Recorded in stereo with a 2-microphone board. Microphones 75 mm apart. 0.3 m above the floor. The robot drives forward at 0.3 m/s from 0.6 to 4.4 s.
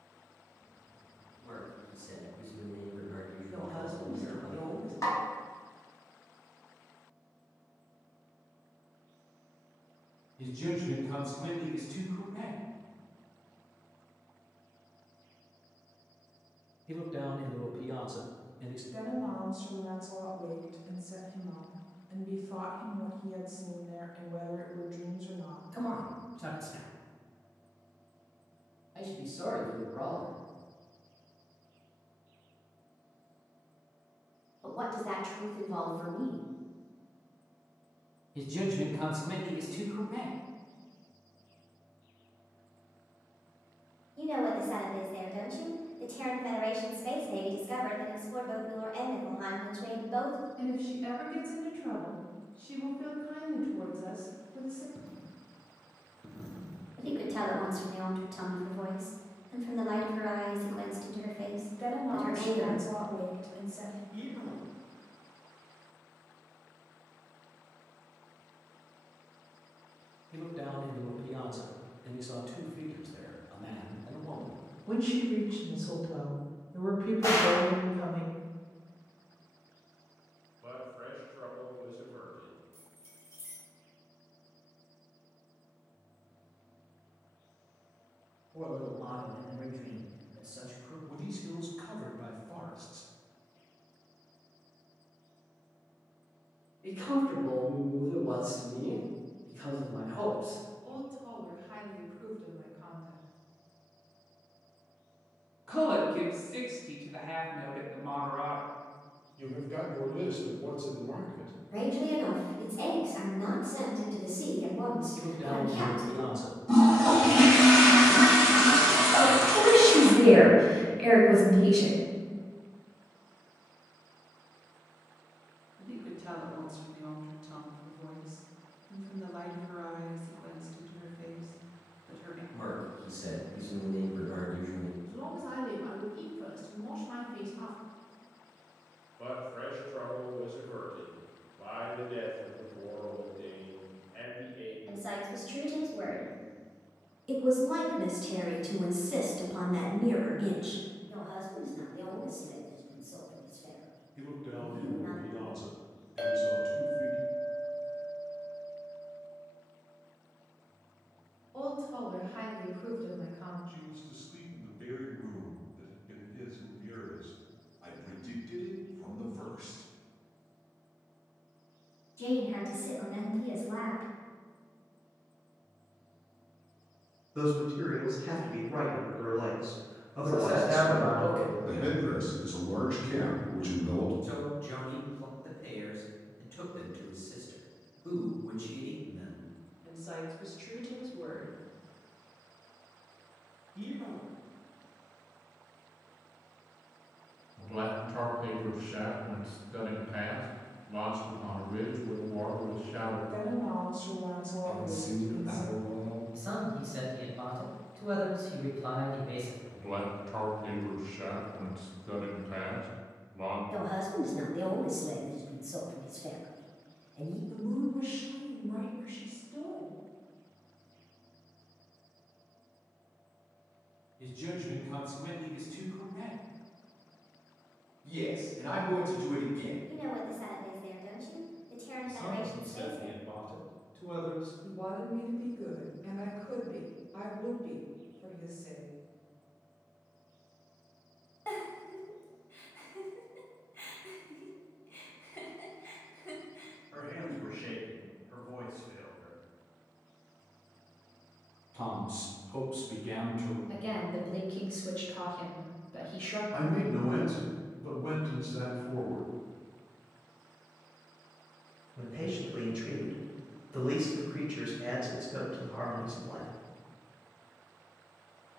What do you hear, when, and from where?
1.4 s a man speaking: 35° left (ahead or behind), 1.9 m; by 4.5 s 25° left (ahead or behind), 2.5 m
3.5 s a woman speaking: 20° left (ahead or behind), 2.0 m
5.0 s a snare drum: 50° left (ahead or behind), 0.9 m
10.4 s a man speaking: 10° left (ahead or behind), 1.4 m
16.9 s a man speaking: 10° right (ahead or behind), 1.1 m
18.9 s a woman speaking: 10° right (ahead or behind), 0.9 m
25.7 s a man speaking: 5° left (ahead or behind), 1.1 m
28.9 s a man speaking: 5° left (ahead or behind), 1.5 m
34.6 s a woman speaking: 5° left (ahead or behind), 1.2 m
38.4 s a man speaking: 5° right (ahead or behind), 1.3 m
44.2 s a woman speaking: 15° left (ahead or behind), 1.0 m
50.6 s a woman speaking: 20° left (ahead or behind), 1.8 m
55.0 s a dropped coin: centre (ahead or behind), 0.6 m
57.0 s a woman speaking: 5° right (ahead or behind), 0.9 m
61.8 s a woman speaking: 10° left (ahead or behind), 1.0 m
64.1 s a man speaking: 20° right (ahead or behind), 0.9 m
70.3 s a man speaking: centre (ahead or behind), 0.9 m
74.9 s a woman speaking: 15° left (ahead or behind), 1.6 m
77.2 s a gunshot: 45° left (ahead or behind), 0.6 m
80.6 s a man speaking: 20° right (ahead or behind), 0.9 m
82.7 s keys jangling: 40° left (ahead or behind), 1.4 m
88.5 s a man speaking: 10° right (ahead or behind), 1.4 m
91.0 s a man speaking: 5° left (ahead or behind), 1.0 m
96.8 s a man speaking: 35° left (ahead or behind), 1.3 m
100.8 s a woman speaking: 20° right (ahead or behind), 0.9 m
105.7 s a woman speaking: 10° right (ahead or behind), 1.7 m
109.4 s a man speaking: 15° left (ahead or behind), 1.1 m
111.7 s a woman speaking: 35° left (ahead or behind), 1.1 m
115.1 s a man speaking: 10° right (ahead or behind), 1.0 m
116.7 s a toilet flushing: 10° left (ahead or behind), 1.1 m
119.1 s a woman speaking: 5° left (ahead or behind), 1.5 m
125.8 s a woman speaking: 10° right (ahead or behind), 1.2 m
132.5 s a man speaking: 55° left (ahead or behind), 1.9 m
135.0 s a woman speaking: 15° left (ahead or behind), 1.0 m
139.2 s a man speaking: 15° left (ahead or behind), 1.0 m
144.9 s a woman speaking: 10° right (ahead or behind), 1.3 m
147.3 s a woman speaking: 5° right (ahead or behind), 1.0 m
151.1 s a woman speaking: 35° left (ahead or behind), 1.4 m
154.2 s a man speaking: centre (ahead or behind), 1.2 m
156.2 s a clink: 5° right (ahead or behind), 0.9 m
161.5 s a woman speaking: 15° left (ahead or behind), 1.5 m
163.7 s a man speaking: 20° left (ahead or behind), 0.9 m
167.8 s a man speaking: 5° left (ahead or behind), 1.8 m
172.2 s a woman speaking: 40° left (ahead or behind), 1.9 m
177.3 s a man speaking: 5° right (ahead or behind), 1.8 m
180.2 s a man speaking: 10° right (ahead or behind), 1.4 m
181.7 s a man speaking: 10° left (ahead or behind), 1.2 m
184.2 s a man speaking: 35° left (ahead or behind), 1.1 m
189.8 s a woman speaking: centre (ahead or behind), 1.0 m
193.8 s a man speaking: 5° right (ahead or behind), 0.9 m
197.6 s a man speaking: centre (ahead or behind), 1.6 m
203.3 s a woman speaking: 20° left (ahead or behind), 1.4 m
204.6 s a man speaking: 45° left (ahead or behind), 1.4 m
206.3 s a man speaking: 20° right (ahead or behind), 1.3 m
209.7 s a man speaking: 5° left (ahead or behind), 0.9 m
213.7 s a woman speaking: 5° right (ahead or behind), 1.2 m
217.5 s a woman speaking: 30° left (ahead or behind), 1.5 m
224.2 s a man speaking: 30° left (ahead or behind), 1.1 m
228.0 s a man speaking: 25° left (ahead or behind), 1.6 m
229.9 s a woman speaking: 20° left (ahead or behind), 1.1 m
232.1 s a man speaking: 20° left (ahead or behind), 1.0 m
234.6 s a woman speaking: 20° left (ahead or behind), 1.2 m
241.5 s a giggle: 30° left (ahead or behind), 0.6 m
246.9 s a man speaking: 40° left (ahead or behind), 1.2 m
251.7 s a man speaking: 25° left (ahead or behind), 1.3 m
253.7 s a woman speaking: 20° left (ahead or behind), 0.9 m
256.5 s a man speaking: 40° left (ahead or behind), 1.4 m
262.0 s a man speaking: 15° right (ahead or behind), 1.5 m